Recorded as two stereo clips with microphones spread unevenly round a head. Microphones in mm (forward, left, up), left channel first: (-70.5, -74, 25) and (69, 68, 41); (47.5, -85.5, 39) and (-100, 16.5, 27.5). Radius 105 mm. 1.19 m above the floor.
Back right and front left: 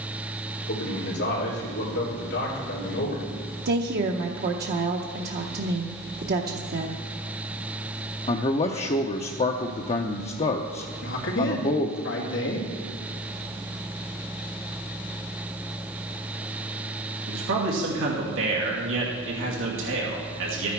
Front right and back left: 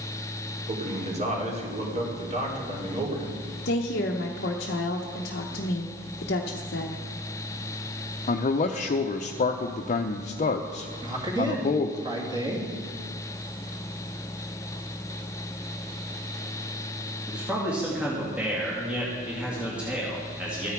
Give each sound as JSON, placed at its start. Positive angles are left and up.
{"t": 0.7, "sound": "a man speaking", "azimuth_deg": -165, "distance_m": 3.0}
{"t": 3.6, "sound": "a woman speaking", "azimuth_deg": 5, "distance_m": 0.8}
{"t": 8.3, "sound": "a man speaking", "azimuth_deg": -80, "distance_m": 0.7}
{"t": 11.0, "sound": "a man speaking", "azimuth_deg": -150, "distance_m": 2.5}
{"t": 17.3, "sound": "a man speaking", "azimuth_deg": 65, "distance_m": 2.5}